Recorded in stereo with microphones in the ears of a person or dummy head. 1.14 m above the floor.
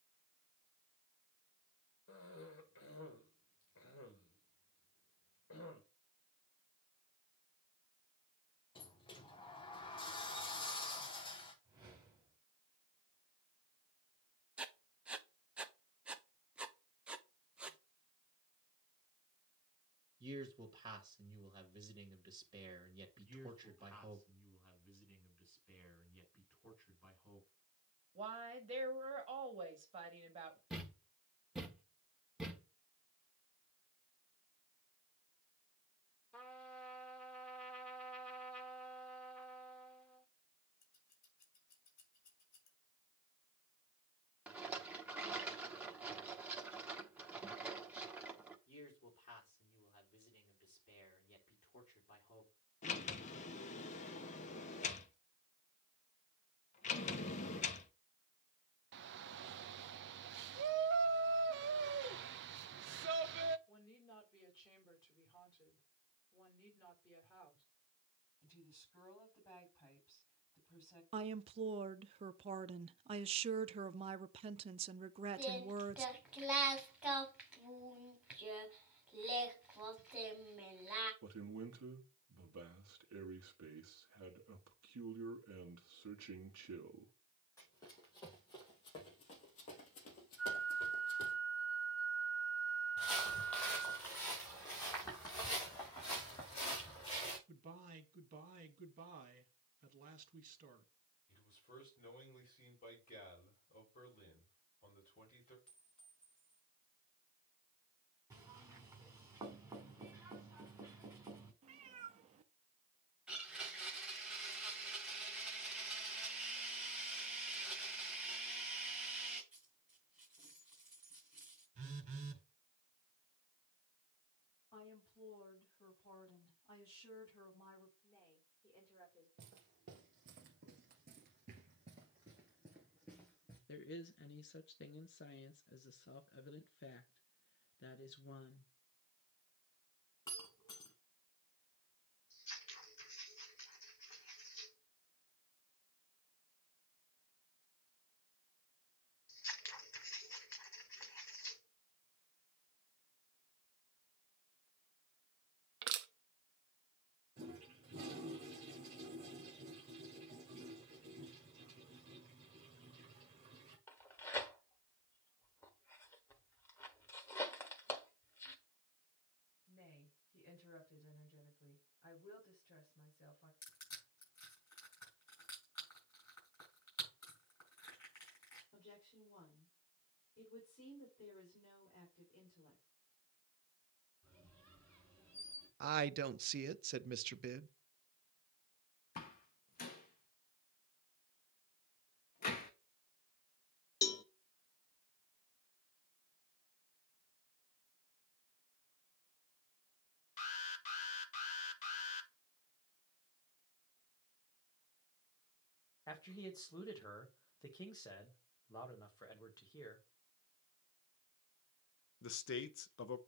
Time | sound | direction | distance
2.1 | a cough | 65° left (ahead or behind) | 1.5 m
8.8 | a sliding door | 25° left (ahead or behind) | 0.9 m
11.7 | a whoosh | 20° right (ahead or behind) | 1.9 m
14.6 | writing | 5° right (ahead or behind) | 0.5 m
20.2 | a man speaking | 25° right (ahead or behind) | 1.7 m
23.2 | a man speaking | 10° left (ahead or behind) | 4 m
28.1 | a woman speaking | 30° right (ahead or behind) | 1.8 m
30.7 | a thud | 5° right (ahead or behind) | 1.4 m
36.3 | a trumpet | 5° left (ahead or behind) | 1.1 m
40.8 | scissors | 45° left (ahead or behind) | 3 m
44.5 | a rattle | 10° right (ahead or behind) | 1.1 m
48.7 | a man speaking | 35° left (ahead or behind) | 3.5 m
52.8 | a sliding door | 40° left (ahead or behind) | 0.9 m
58.9 | a shout | 55° right (ahead or behind) | 0.8 m
63.7 | a woman speaking | 20° left (ahead or behind) | 4 m
68.4 | a woman speaking | 20° left (ahead or behind) | 6 m
71.1 | a woman speaking | 30° right (ahead or behind) | 0.5 m
75.4 | singing | 10° right (ahead or behind) | 2.5 m
81.2 | a man speaking | 85° right | 1.4 m
87.6 | running footsteps | 10° left (ahead or behind) | 2.5 m
90.4 | a flute | 5° right (ahead or behind) | 1.9 m
93.0 | footsteps | 5° right (ahead or behind) | 3 m
97.5 | a man speaking | 50° right (ahead or behind) | 2 m
101.3 | a man speaking | 40° left (ahead or behind) | 3.5 m
105.7 | a clink | centre (ahead or behind) | 2.5 m
108.3 | knocking | 15° right (ahead or behind) | 2 m
111.6 | a cat meowing | 35° right (ahead or behind) | 0.8 m
113.3 | a blender | 5° right (ahead or behind) | 1.5 m
119.5 | a dropped coin | 10° right (ahead or behind) | 2 m
121.8 | a phone buzzing | 45° right (ahead or behind) | 1.9 m
124.7 | a woman speaking | 25° left (ahead or behind) | 4.5 m
128.0 | a woman speaking | 15° left (ahead or behind) | 4 m
129.4 | footsteps | 60° right (ahead or behind) | 2.0 m
133.7 | a woman speaking | 50° left (ahead or behind) | 0.7 m
140.3 | breaking glass | 15° left (ahead or behind) | 1.4 m
142.3 | scissors | 30° left (ahead or behind) | 3 m
149.3 | scissors | 15° left (ahead or behind) | 1.2 m
155.8 | crushing | 65° right (ahead or behind) | 0.8 m
157.4 | a toilet flushing | 20° right (ahead or behind) | 0.9 m
163.9 | tearing paper | 10° left (ahead or behind) | 1.2 m
169.7 | a woman speaking | 45° left (ahead or behind) | 4.5 m
173.6 | crushing | 15° left (ahead or behind) | 5 m
178.7 | a woman speaking | 45° left (ahead or behind) | 3 m
184.2 | a squeak | 5° left (ahead or behind) | 2.5 m
185.8 | a woman speaking | 50° right (ahead or behind) | 0.6 m
189.2 | a door slam | 45° left (ahead or behind) | 1.0 m
194.0 | a cowbell | 20° left (ahead or behind) | 0.5 m
200.4 | an alarm | 40° left (ahead or behind) | 1.3 m
206.1 | a man speaking | 20° left (ahead or behind) | 1.4 m
212.2 | a man speaking | 65° left (ahead or behind) | 0.7 m